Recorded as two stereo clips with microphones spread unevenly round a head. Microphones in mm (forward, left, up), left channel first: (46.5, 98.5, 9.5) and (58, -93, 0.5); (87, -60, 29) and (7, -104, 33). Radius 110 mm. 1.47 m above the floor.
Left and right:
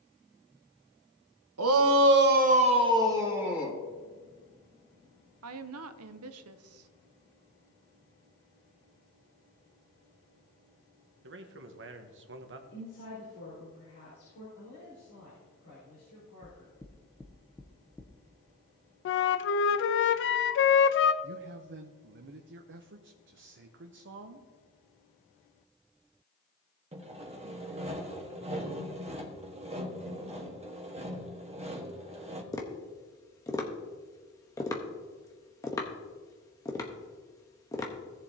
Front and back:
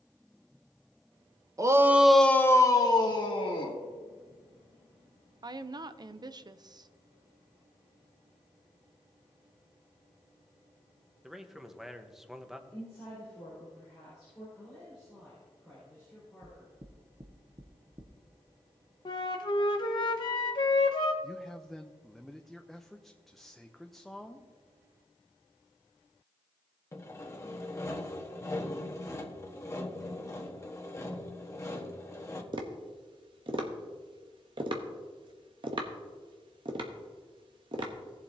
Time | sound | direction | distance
1.6 | a shout | 95° right | 1.0 m
5.4 | a woman speaking | 105° right | 0.6 m
11.2 | a man speaking | 65° right | 1.1 m
12.7 | a woman speaking | 125° left | 4 m
14.6 | a man speaking | 125° left | 4 m
16.4 | knocking | 175° left | 0.5 m
19.1 | a flute | 75° left | 0.5 m
21.2 | a man speaking | 60° right | 0.7 m
26.9 | sawing | 30° right | 1.4 m
32.5 | tapping | 170° left | 0.8 m